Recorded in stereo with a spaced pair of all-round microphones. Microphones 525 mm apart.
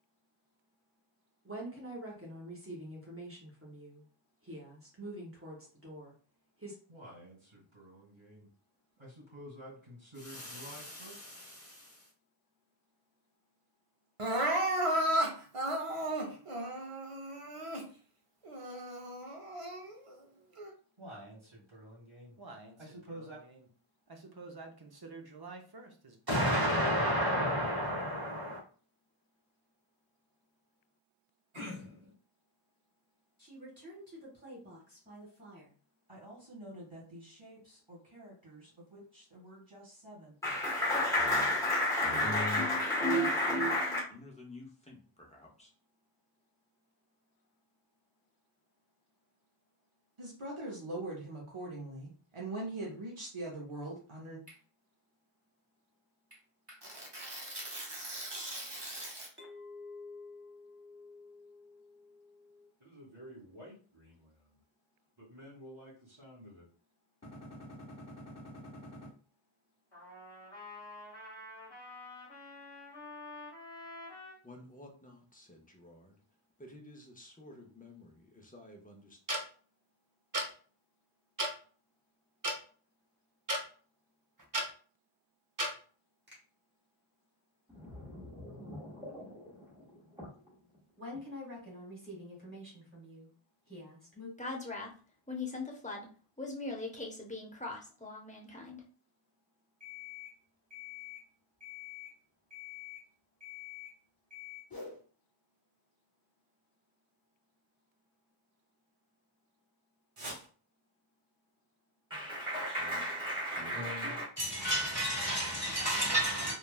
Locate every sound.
1.4 s a woman speaking: 25° right (ahead or behind), 0.8 m
6.9 s a man speaking: 65° right (ahead or behind), 2.0 m
10.1 s frying: 30° left (ahead or behind), 0.7 m
14.2 s crying: 75° right (ahead or behind), 0.7 m
21.0 s a man speaking: 60° right (ahead or behind), 2.0 m
22.4 s a man speaking: 45° right (ahead or behind), 0.5 m
26.3 s an explosion: 45° right (ahead or behind), 1.0 m
31.5 s throat clearing: 65° right (ahead or behind), 1.1 m
33.4 s a woman speaking: 15° right (ahead or behind), 1.8 m
36.1 s a woman speaking: 60° right (ahead or behind), 2.0 m
40.4 s a clap: 5° left (ahead or behind), 1.0 m
44.1 s a man speaking: 15° left (ahead or behind), 0.7 m
50.2 s a woman speaking: 65° right (ahead or behind), 0.7 m
54.5 s cutlery clinking: 55° right (ahead or behind), 2 m
56.8 s tearing paper: 50° right (ahead or behind), 0.7 m
59.4 s a clink: 25° right (ahead or behind), 0.6 m
62.8 s a man speaking: 50° right (ahead or behind), 1.0 m
67.2 s a gunshot: 30° left (ahead or behind), 1.3 m
69.9 s a trumpet: 50° left (ahead or behind), 1.0 m
74.4 s a man speaking: 15° left (ahead or behind), 0.5 m
79.3 s ticking: 40° right (ahead or behind), 0.5 m
86.3 s a finger snap: 20° right (ahead or behind), 1.1 m
87.7 s a splash: 10° right (ahead or behind), 0.9 m
91.0 s a woman speaking: 25° right (ahead or behind), 1.3 m
94.4 s a woman speaking: 15° left (ahead or behind), 0.6 m
99.8 s an alarm clock: 55° right (ahead or behind), 1.7 m
104.7 s a whoosh: 45° left (ahead or behind), 0.7 m
110.2 s a whoosh: 65° right (ahead or behind), 0.8 m
112.1 s a clap: 10° right (ahead or behind), 1.9 m
114.4 s a chime: 20° right (ahead or behind), 1.7 m